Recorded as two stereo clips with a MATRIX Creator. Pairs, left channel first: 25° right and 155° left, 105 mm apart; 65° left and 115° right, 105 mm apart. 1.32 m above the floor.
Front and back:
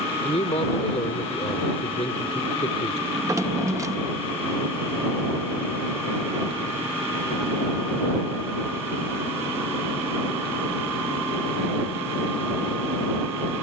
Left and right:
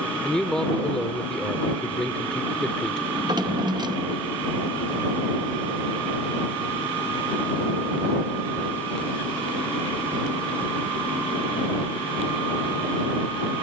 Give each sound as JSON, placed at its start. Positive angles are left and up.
{"t": 0.2, "sound": "a man speaking", "azimuth_deg": -15}
{"t": 3.1, "sound": "a drawer", "azimuth_deg": -150}